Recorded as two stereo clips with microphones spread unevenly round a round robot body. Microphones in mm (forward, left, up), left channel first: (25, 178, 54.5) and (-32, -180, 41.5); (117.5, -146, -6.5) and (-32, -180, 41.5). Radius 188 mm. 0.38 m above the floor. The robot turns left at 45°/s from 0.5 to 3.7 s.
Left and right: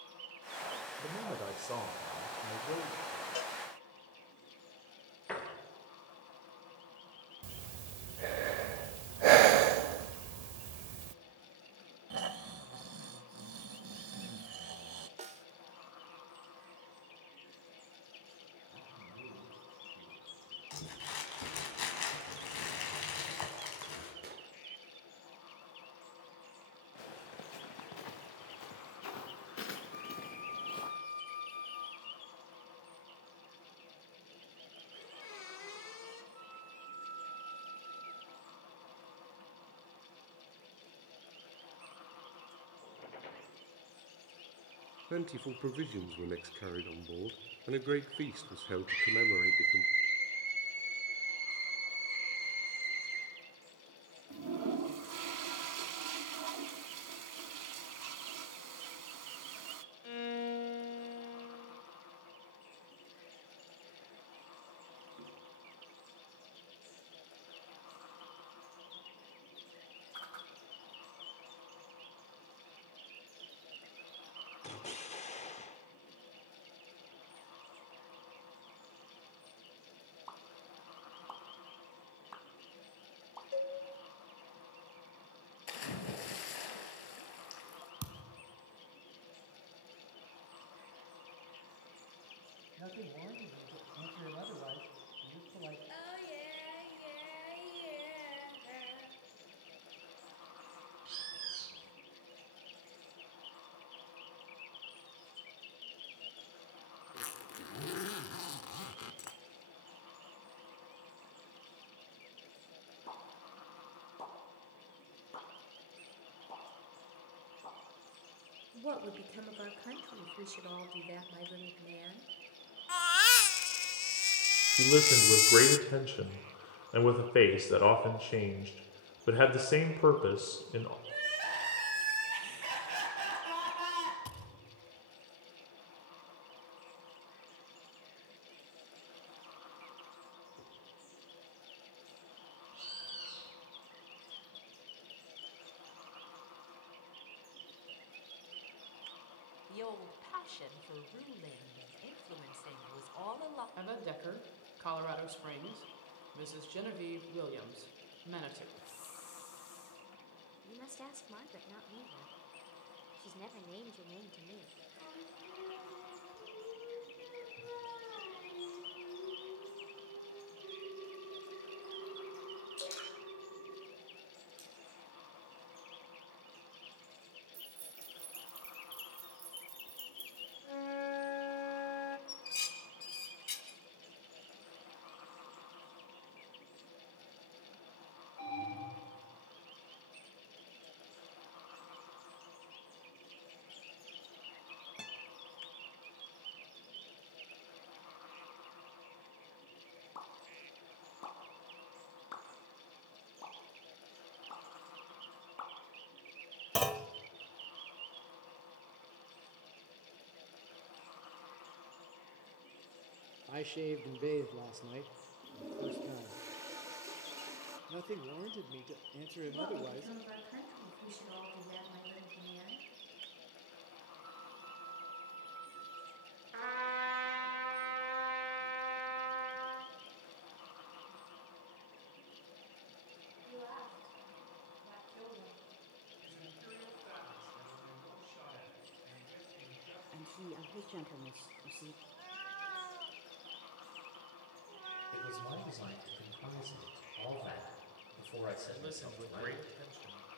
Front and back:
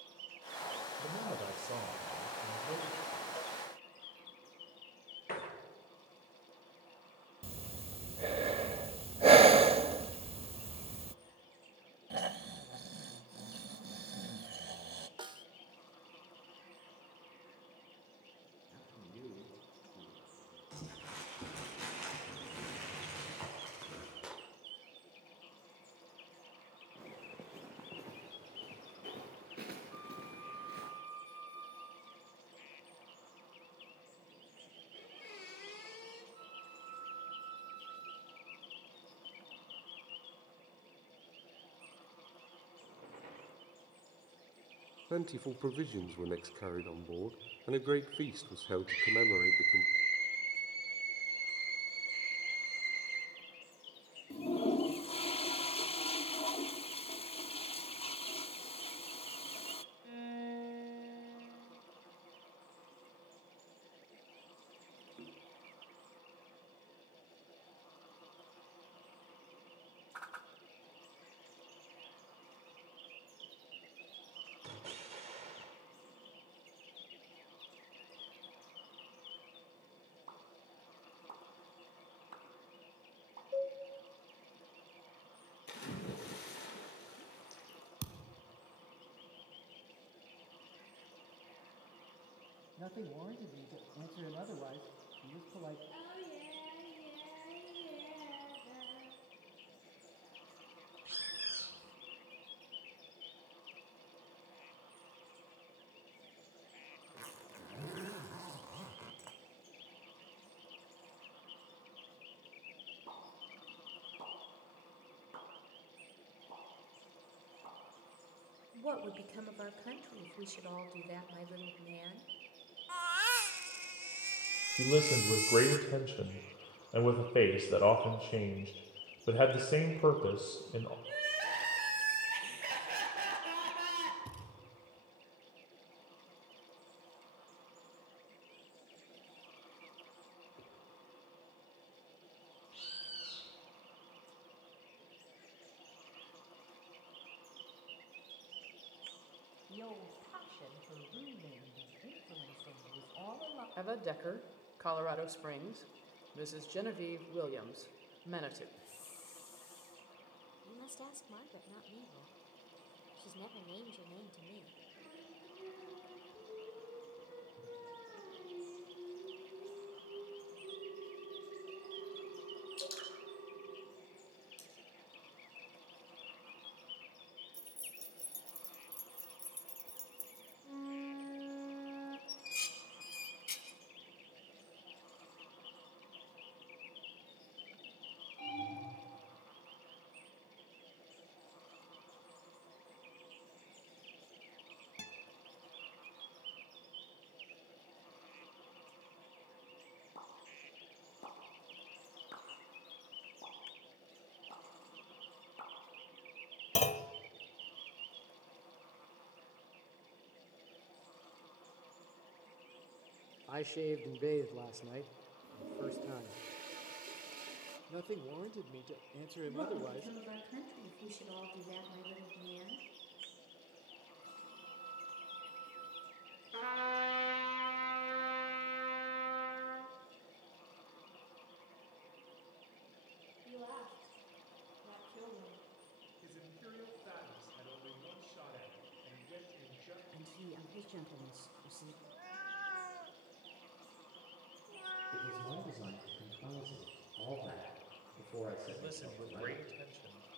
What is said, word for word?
The moment I saw him, I waited. Plentiful provisions were next carried on board, and a great feast was held to commemorate the com- Nothing warranted you to answer him otherwise. He was polite. Oh, yeah, yeah, yeah. What would become of our country if we should all do that, my little man? He listened with great attention and with a face that often changed, but had the same purpose in all. The old passion for ruling and influencing was all along. Eva Decker, Colorado Springs. Missus Genevieve Williams, Manitou. You must ask Margaret, not me, Will. She's never named your name to me. I shaved and bathed last night, for the first time. Nothing warranted me to answer him what otherwise. What would become of our country if we should all do that, my little man? He laughed. That killed him. His imperial fatness had only one shot at it, and yet in just... And he, of his gentleness, received... It was my design to comprise it, all that, before I said listened with great attention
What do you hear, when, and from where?
1.0 s a man speaking: 155° right, 1.7 m; by 3.2 s 100° left, 1.7 m
3.4 s a cowbell: 70° left, 0.6 m; by 3.6 s 55° left, 0.6 m
5.3 s a door slam: 5° right, 7 m
7.4 s breathing: 105° right, 0.6 m
12.1 s snoring: 150° right, 0.9 m
15.2 s a snare drum: 110° right, 0.7 m
18.7 s a man speaking: 85° right, 7.5 m
20.7 s crumpling: 95° left, 4.5 m
24.2 s an explosion: 60° right, 1.3 m
26.9 s footsteps: 100° left, 3.5 m; by 30.9 s 160° left, 2.5 m
29.9 s a flute: 35° left, 1.3 m
34.9 s a squeak: 25° left, 2.5 m
36.3 s a flute: 45° right, 7.5 m
42.8 s a squeak: 140° left, 6.5 m
45.1 s a man speaking: 95° right, 0.9 m
48.9 s a scream: 175° left, 8 m
54.3 s a toilet flushing: 50° right, 0.7 m
60.0 s a violin: 135° left, 0.8 m
65.2 s knocking: 135° right, 4 m
70.1 s a whoosh: 75° right, 2.5 m
74.6 s an explosion: 145° left, 0.8 m
80.3 s a pop: 170° left, 3 m
83.5 s a cowbell: 120° left, 2 m
85.7 s a splash: 50° left, 2.5 m
88.0 s a thud: 150° right, 1.6 m
92.8 s a man speaking: 100° right, 2.5 m
95.9 s singing: 85° left, 2.5 m
101.0 s a bird: 80° right, 1.4 m
107.1 s a zipper: 100° left, 1.0 m
113.1 s a pop: 155° left, 5.5 m
118.7 s a woman speaking: 155° right, 1.8 m
122.9 s a baby crying: 95° left, 0.6 m
124.8 s a man speaking: 40° left, 1.3 m
131.1 s crying: 145° right, 4.5 m
134.2 s a thud: 120° left, 9.5 m
140.6 s a dropped coin: 55° left, 3.5 m
142.7 s a bird: 30° right, 5.5 m
149.7 s a woman speaking: 100° left, 1.5 m
153.8 s a woman speaking: 85° right, 1.9 m
158.8 s a hiss: 15° left, 6.5 m
160.6 s a woman speaking: 10° right, 1.3 m
165.0 s singing: 115° left, 3.5 m
170.6 s a ringtone: 150° right, 8 m
172.8 s dripping: straight ahead, 5.5 m
174.6 s cutlery clinking: 30° right, 8 m
177.5 s keys jangling: 95° right, 2.5 m
180.6 s a flute: 100° left, 1.0 m
182.3 s dishes clattering: 15° left, 2 m
188.4 s an alarm: 25° left, 4.5 m
195.0 s a guitar: 10° right, 1.9 m
200.2 s a pop: 35° left, 3 m
206.8 s a clunk: 10° right, 1.1 m
213.5 s a man speaking: 75° right, 0.9 m
215.4 s a toilet flushing: 175° right, 1.5 m
217.9 s a man speaking: 125° right, 0.9 m
219.5 s a woman speaking: 125° right, 6.5 m
224.2 s a flute: straight ahead, 3 m
226.5 s a trumpet: 120° right, 5 m
233.4 s a woman speaking: 115° right, 7.5 m
236.2 s a man speaking: 100° right, 8.5 m
240.1 s a woman speaking: straight behind, 1.1 m
242.0 s a cat meowing: 125° right, 1.1 m
245.1 s a man speaking: 100° left, 7 m
248.7 s a man speaking: 150° right, 1.9 m